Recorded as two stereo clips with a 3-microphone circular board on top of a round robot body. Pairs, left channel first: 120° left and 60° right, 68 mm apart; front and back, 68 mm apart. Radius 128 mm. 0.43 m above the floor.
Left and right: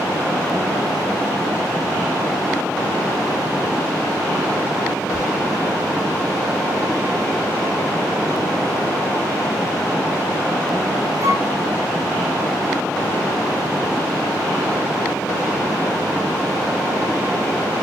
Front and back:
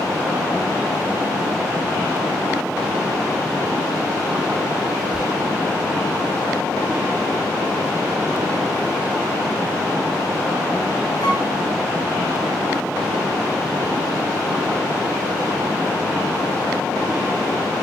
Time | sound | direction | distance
5.1 | whispering | 110° right | 1.4 m
11.2 | a flute | 20° right | 2.5 m